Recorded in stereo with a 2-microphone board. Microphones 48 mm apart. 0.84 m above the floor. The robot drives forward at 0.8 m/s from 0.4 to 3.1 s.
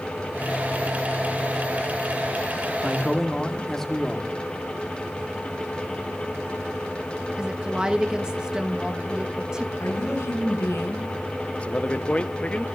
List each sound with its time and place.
2.8 s a man speaking: 10° left (ahead or behind), 1.9 m; by 4.3 s 5° left (ahead or behind), 2 m
7.4 s a woman speaking: 15° right (ahead or behind), 1.1 m
9.8 s a woman speaking: 80° left, 5.5 m
11.5 s a man speaking: 25° left (ahead or behind), 0.8 m